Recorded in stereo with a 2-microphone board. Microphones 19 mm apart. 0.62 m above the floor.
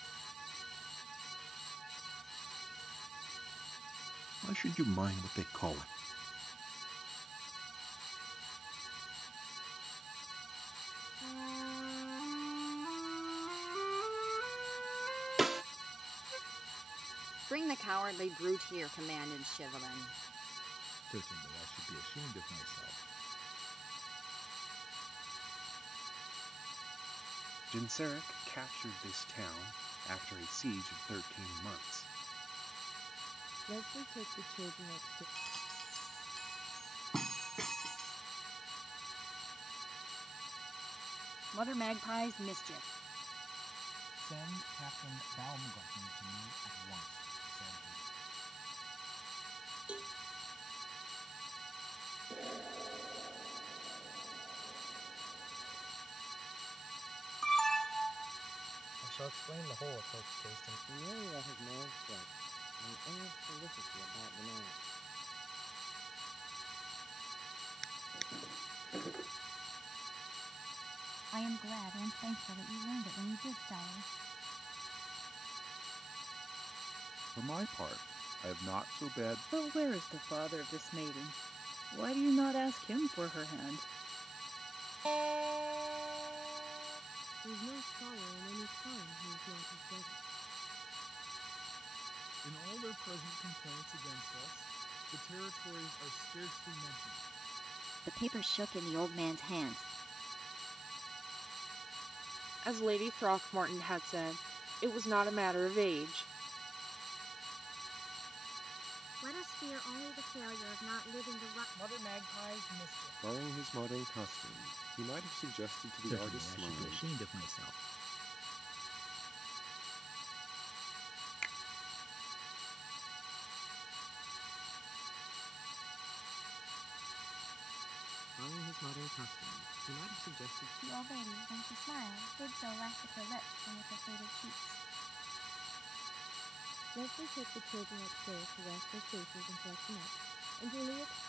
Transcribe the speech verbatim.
Why should you mind what they call it? Bring the cowardly brute here, commanded Shivelin. Certainly, I should be ashamed of myself. Genseric captured this town after a siege of thirteen months. Leslie took the children upstairs. Mother Magpie's mischief. Send Captain Baumgarten to me at once, said he. I shall explain the whole of Hope's case to me. Really, I have no faith and any felicity about the man. I am glad and thankful that you learned it when you did, Stowell. For my part, I have not so bad... Well, where is the father of this maiden? Why do you not ask him for her hand? There's no scholar in any clime who is not his better. In all their present complaints against us, the territories are scarcely mentioned. The paper shook in the old man's hands. As Lady Throckmorton had said, it was not a matter of age. Let us fear only the failure of not living the right... Mother Magpie's mischief. Barring his modern costume, he might have suggested to the Certainly, artist's mind... Certainly, I should be ashamed of myself. Barring his modern costume, he might have suggested... The old lady, when she smiled, did so less with her lips than with her faded cheeks. Leslie took the children upstairs to wash their faces and freshen up, and Julia...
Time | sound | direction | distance
4.4 | a man speaking | 40° left (ahead or behind) | ?
11.2 | a flute | 30° left (ahead or behind) | ?
15.4 | a snare drum | 10° right (ahead or behind) | ?
17.5 | a woman speaking | 60° right (ahead or behind) | ?
21.1 | a man speaking | 40° left (ahead or behind) | ?
27.7 | a man speaking | 25° left (ahead or behind) | ?
33.7 | a woman speaking | 70° left (ahead or behind) | ?
35.4 | a bell | 20° left (ahead or behind) | ?
41.5 | a woman speaking | 30° left (ahead or behind) | ?
44.2 | a man speaking | 45° left (ahead or behind) | ?
49.9 | a cowbell | 85° right | ?
52.3 | an explosion | 80° right | ?
57.4 | an alarm | 30° left (ahead or behind) | ?
59.0 | a man speaking | 25° left (ahead or behind) | ?
60.9 | a man speaking | 30° right (ahead or behind) | ?
67.8 | a drawer | 20° left (ahead or behind) | ?
71.3 | a woman speaking | 10° right (ahead or behind) | ?
77.4 | a man speaking | 15° right (ahead or behind) | ?
79.5 | a woman speaking | 15° right (ahead or behind) | ?
85.0 | a guitar | 75° right (ahead or behind) | ?
87.4 | a woman speaking | 10° left (ahead or behind) | ?
92.4 | a man speaking | 45° right (ahead or behind) | ?
98.1 | a woman speaking | 15° right (ahead or behind) | ?
102.6 | a woman speaking | 40° right (ahead or behind) | ?
109.2 | a woman speaking | 10° right (ahead or behind) | ?
111.8 | a woman speaking | 40° right (ahead or behind) | ?
113.2 | a man speaking | 10° right (ahead or behind) | ?
116.1 | a man speaking | 60° right (ahead or behind) | ?
121.4 | a finger snap | 55° left (ahead or behind) | ?
128.4 | a man speaking | 30° left (ahead or behind) | ?
130.8 | a woman speaking | 45° left (ahead or behind) | ?
136.9 | a woman speaking | 85° right | ?